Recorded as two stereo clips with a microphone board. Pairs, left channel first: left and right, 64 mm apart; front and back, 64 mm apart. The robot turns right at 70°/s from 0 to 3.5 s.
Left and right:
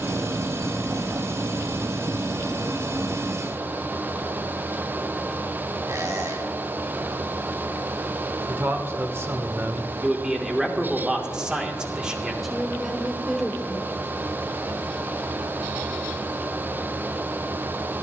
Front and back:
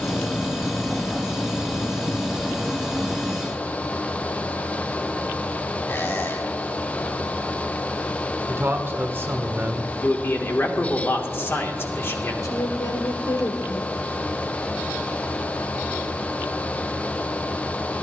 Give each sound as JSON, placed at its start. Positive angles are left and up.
{"t": 5.9, "sound": "a squeak", "azimuth_deg": -50, "distance_m": 2.0}
{"t": 8.5, "sound": "a man speaking", "azimuth_deg": -135, "distance_m": 1.3}
{"t": 10.0, "sound": "a man speaking", "azimuth_deg": -20, "distance_m": 1.7}
{"t": 12.4, "sound": "a woman speaking", "azimuth_deg": 0, "distance_m": 1.7}